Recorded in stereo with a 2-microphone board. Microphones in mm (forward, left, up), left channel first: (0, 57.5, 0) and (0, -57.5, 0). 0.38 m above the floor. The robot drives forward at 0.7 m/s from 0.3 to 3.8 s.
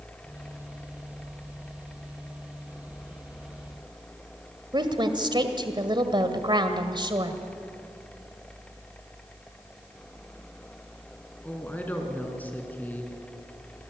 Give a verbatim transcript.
Ruth went straight to the little boat aground on the shore. Oh, I don't know, said Kate.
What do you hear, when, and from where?
4.7 s a woman speaking: 40° right (ahead or behind), 1.9 m
11.4 s a woman speaking: 15° left (ahead or behind), 4.5 m